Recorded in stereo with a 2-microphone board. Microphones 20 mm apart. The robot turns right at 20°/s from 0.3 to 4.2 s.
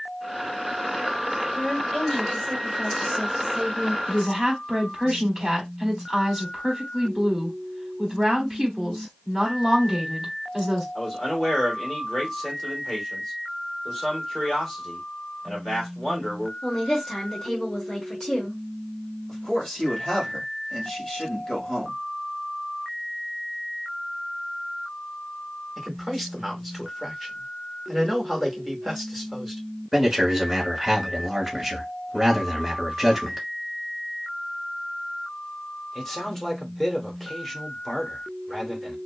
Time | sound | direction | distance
1.5 | a woman speaking | 5° left (ahead or behind) | 1.2 m
4.1 | a woman speaking | 5° right (ahead or behind) | 1.4 m
10.9 | a man speaking | 30° left (ahead or behind) | 1.6 m
16.6 | a woman speaking | 35° left (ahead or behind) | 1.0 m
19.3 | a man speaking | 35° left (ahead or behind) | 1.5 m
25.8 | a man speaking | 5° left (ahead or behind) | 1.0 m
29.9 | a man speaking | 15° right (ahead or behind) | 1.3 m
36.0 | a man speaking | 20° left (ahead or behind) | 0.9 m